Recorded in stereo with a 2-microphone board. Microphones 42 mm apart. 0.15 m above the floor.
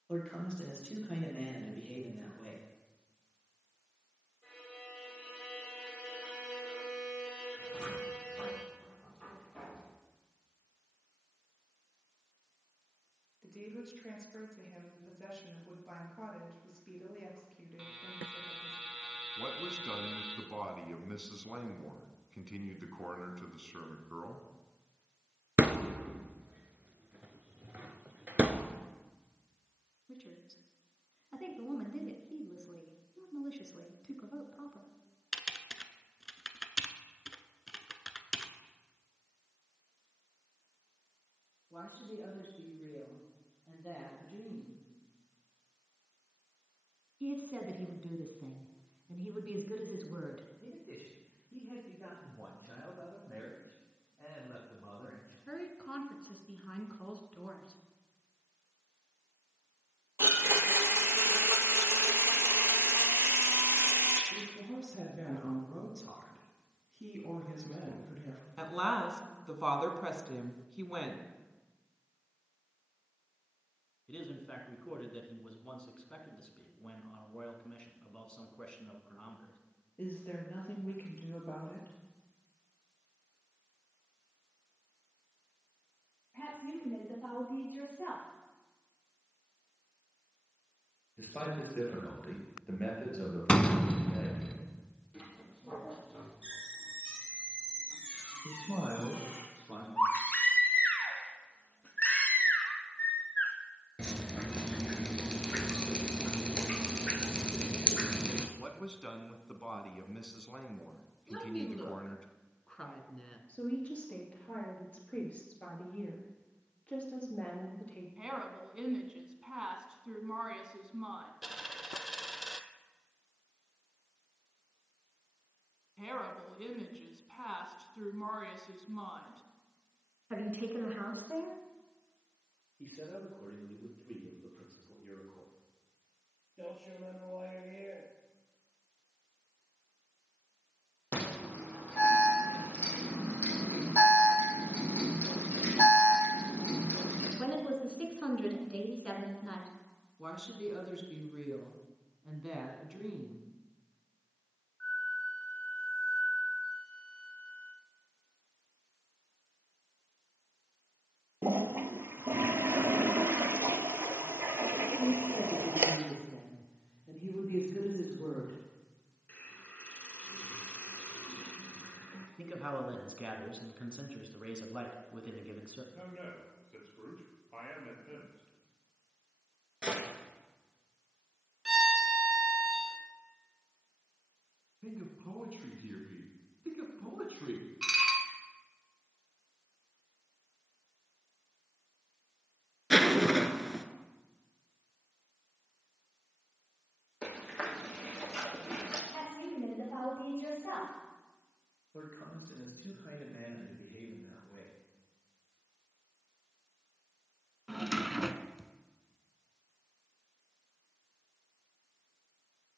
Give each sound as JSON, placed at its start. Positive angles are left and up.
{"t": 0.1, "sound": "a man speaking", "side_deg": 20, "distance_m": 3.0}
{"t": 4.4, "sound": "a violin", "side_deg": 30, "distance_m": 4.5}
{"t": 7.6, "sound": "a cupboard door", "side_deg": 20, "distance_m": 4.0}
{"t": 13.4, "sound": "a woman speaking", "side_deg": 10, "distance_m": 3.5}
{"t": 17.8, "sound": "a buzzer", "side_deg": -15, "distance_m": 1.6}
{"t": 19.4, "sound": "a man speaking", "side_deg": -15, "distance_m": 1.1}
{"t": 25.6, "sound": "a thud", "side_deg": -40, "distance_m": 0.7}
{"t": 30.1, "sound": "a woman speaking", "side_deg": 20, "distance_m": 1.2}
{"t": 35.3, "sound": "typing on a keyboard", "side_deg": 10, "distance_m": 0.6}
{"t": 41.7, "sound": "a woman speaking", "side_deg": 40, "distance_m": 5.5}
{"t": 47.2, "sound": "a woman speaking", "side_deg": -25, "distance_m": 1.4}
{"t": 50.6, "sound": "a man speaking", "side_deg": 55, "distance_m": 5.5}
{"t": 55.5, "sound": "a woman speaking", "side_deg": 25, "distance_m": 1.4}
{"t": 60.2, "sound": "a blender", "side_deg": -70, "distance_m": 1.7}
{"t": 64.3, "sound": "a woman speaking", "side_deg": -5, "distance_m": 2.5}
{"t": 68.6, "sound": "a woman speaking", "side_deg": 0, "distance_m": 1.3}
{"t": 74.1, "sound": "a man speaking", "side_deg": 25, "distance_m": 1.4}
{"t": 80.0, "sound": "a woman speaking", "side_deg": 45, "distance_m": 2.5}
{"t": 86.3, "sound": "a woman speaking", "side_deg": 40, "distance_m": 3.5}
{"t": 91.2, "sound": "a man speaking", "side_deg": 30, "distance_m": 3.0}
{"t": 93.5, "sound": "a door slam", "side_deg": 25, "distance_m": 0.8}
{"t": 95.1, "sound": "a squeak", "side_deg": 20, "distance_m": 2.5}
{"t": 98.4, "sound": "a man speaking", "side_deg": 30, "distance_m": 5.0}
{"t": 100.0, "sound": "a baby crying", "side_deg": 35, "distance_m": 1.1}
{"t": 104.0, "sound": "dripping", "side_deg": 20, "distance_m": 0.9}
{"t": 108.6, "sound": "a man speaking", "side_deg": 20, "distance_m": 1.0}
{"t": 111.3, "sound": "a woman speaking", "side_deg": 20, "distance_m": 1.5}
{"t": 113.5, "sound": "a woman speaking", "side_deg": 35, "distance_m": 2.5}
{"t": 118.2, "sound": "a woman speaking", "side_deg": -20, "distance_m": 1.1}
{"t": 121.4, "sound": "a dropped coin", "side_deg": -5, "distance_m": 0.5}
{"t": 126.0, "sound": "a woman speaking", "side_deg": 15, "distance_m": 1.2}
{"t": 130.3, "sound": "a woman speaking", "side_deg": -35, "distance_m": 1.7}
{"t": 132.8, "sound": "a man speaking", "side_deg": 25, "distance_m": 3.5}
{"t": 136.6, "sound": "a man speaking", "side_deg": 0, "distance_m": 3.0}
{"t": 141.1, "sound": "an alarm", "side_deg": 40, "distance_m": 5.0}
{"t": 147.4, "sound": "a woman speaking", "side_deg": 25, "distance_m": 2.0}
{"t": 150.2, "sound": "a woman speaking", "side_deg": -10, "distance_m": 1.5}
{"t": 154.8, "sound": "a flute", "side_deg": 35, "distance_m": 0.8}
{"t": 161.4, "sound": "a toilet flushing", "side_deg": -80, "distance_m": 0.5}
{"t": 165.0, "sound": "a woman speaking", "side_deg": 50, "distance_m": 3.0}
{"t": 169.3, "sound": "a hiss", "side_deg": 40, "distance_m": 1.1}
{"t": 172.4, "sound": "a man speaking", "side_deg": -20, "distance_m": 1.2}
{"t": 175.9, "sound": "a man speaking", "side_deg": 25, "distance_m": 3.0}
{"t": 179.8, "sound": "a gunshot", "side_deg": -20, "distance_m": 1.9}
{"t": 181.7, "sound": "a violin", "side_deg": -5, "distance_m": 1.1}
{"t": 184.8, "sound": "a man speaking", "side_deg": -30, "distance_m": 1.5}
{"t": 187.8, "sound": "dishes clattering", "side_deg": -15, "distance_m": 0.8}
{"t": 192.9, "sound": "a zipper", "side_deg": 10, "distance_m": 0.6}
{"t": 197.2, "sound": "chewing", "side_deg": 25, "distance_m": 5.0}
{"t": 199.1, "sound": "a woman speaking", "side_deg": 65, "distance_m": 3.5}
{"t": 201.9, "sound": "a man speaking", "side_deg": 55, "distance_m": 3.0}
{"t": 207.7, "sound": "a drawer", "side_deg": -10, "distance_m": 0.5}